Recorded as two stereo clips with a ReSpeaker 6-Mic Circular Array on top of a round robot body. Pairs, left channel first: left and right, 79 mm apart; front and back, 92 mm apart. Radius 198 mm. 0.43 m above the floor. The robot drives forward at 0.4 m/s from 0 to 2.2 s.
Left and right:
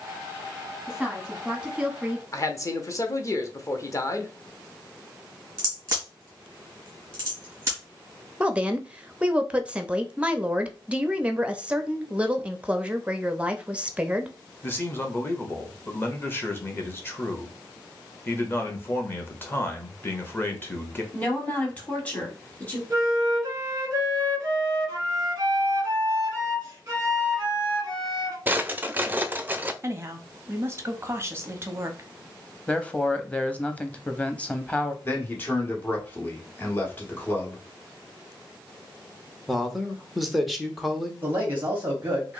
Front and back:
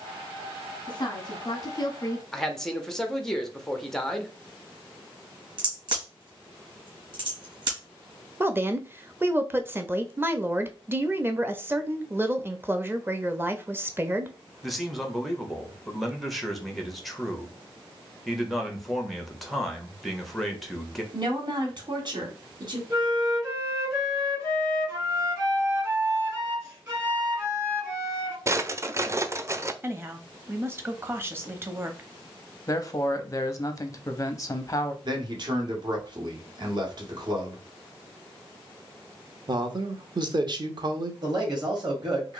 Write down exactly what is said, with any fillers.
Besides, you've got to feel free. I hadn't seen him for several years before he died. Well then, we will put simply, my lord, do you remember a certain little enclosure where your life was spared? This seems unbelievable, but Leonard assures me it is true. He did not inform me at the time, being afraid to get... No amount of torture that you... Anyhow, we must go cautiously to work. Therefore, there is nothing to prevent some power... Then he turned abruptly and left the club. Father, was that you calling? The leg is also good.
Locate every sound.
0.9 s a woman speaking: 10° right, 1.2 m; by 2.2 s 20° right, 0.9 m
2.3 s a man speaking: 80° left, 0.9 m
5.6 s a crack: 150° right, 1.9 m
8.4 s a woman speaking: 145° right, 0.7 m
14.6 s a man speaking: 90° left, 1.1 m
21.1 s a woman speaking: 160° left, 1.8 m
22.9 s a flute: 140° right, 2.5 m
28.5 s a drawer: 140° right, 0.6 m
29.8 s a woman speaking: 130° right, 0.9 m
32.7 s a man speaking: 25° left, 0.9 m
35.0 s a man speaking: 155° left, 1.4 m
39.5 s a man speaking: straight behind, 0.9 m
41.2 s a man speaking: 150° right, 1.9 m